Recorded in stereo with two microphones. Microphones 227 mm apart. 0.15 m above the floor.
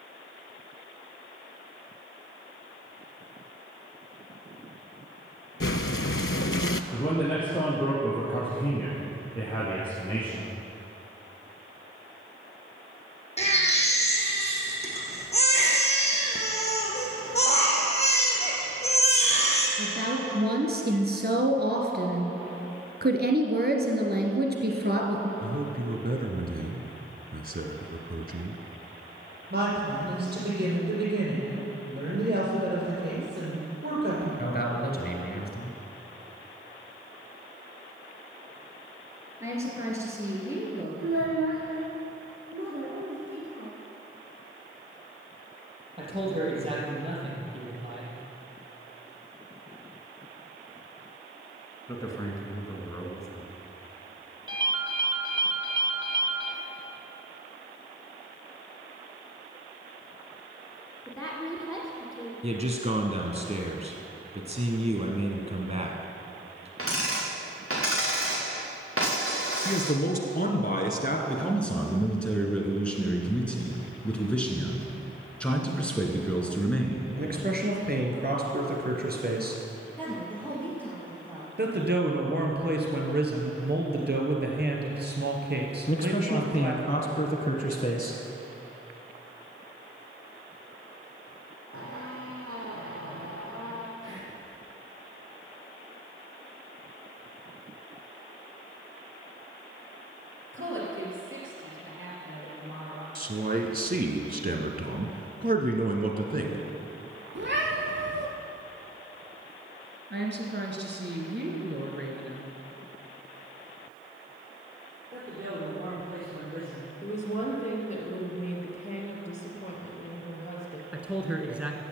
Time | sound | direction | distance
5.6 | breathing | 70° left (ahead or behind) | 0.6 m
6.9 | a man speaking | 25° left (ahead or behind) | 3 m
13.4 | a baby crying | 30° left (ahead or behind) | 2.5 m
19.8 | a woman speaking | 45° right (ahead or behind) | 1.9 m
25.4 | a man speaking | 45° right (ahead or behind) | 1.4 m
29.5 | a woman speaking | 45° right (ahead or behind) | 5 m
34.4 | a man speaking | 45° left (ahead or behind) | 2.5 m
39.4 | a woman speaking | 10° right (ahead or behind) | 3 m
41.0 | a child speaking | 75° right (ahead or behind) | 4 m
42.5 | a woman speaking | 60° right (ahead or behind) | 3.5 m
46.0 | a man speaking | 25° right (ahead or behind) | 4.5 m
51.9 | a man speaking | 15° left (ahead or behind) | 1.8 m
54.5 | a ringtone | 20° right (ahead or behind) | 1.3 m
61.1 | a woman speaking | centre (ahead or behind) | 2 m
62.4 | a man speaking | 30° right (ahead or behind) | 1.3 m
66.8 | a dropped coin | 75° right (ahead or behind) | 3 m
69.7 | a man speaking | 40° left (ahead or behind) | 1.6 m
71.3 | a man speaking | 5° left (ahead or behind) | 2 m
77.2 | a man speaking | 45° right (ahead or behind) | 2.5 m
80.0 | a woman speaking | 5° left (ahead or behind) | 3.5 m
81.6 | a man speaking | 50° right (ahead or behind) | 2.5 m
85.9 | a man speaking | 30° left (ahead or behind) | 1.2 m
91.7 | a squeak | 80° right | 2.5 m
94.0 | whispering | 65° right (ahead or behind) | 5 m
100.5 | a woman speaking | 60° right (ahead or behind) | 3.5 m
103.2 | a man speaking | 40° right (ahead or behind) | 1.3 m
107.3 | a cat meowing | 55° right (ahead or behind) | 1.9 m
110.1 | a woman speaking | 50° right (ahead or behind) | 2 m
115.1 | a man speaking | 40° right (ahead or behind) | 5 m
117.0 | a woman speaking | 30° left (ahead or behind) | 3 m
120.9 | a man speaking | 5° right (ahead or behind) | 1.5 m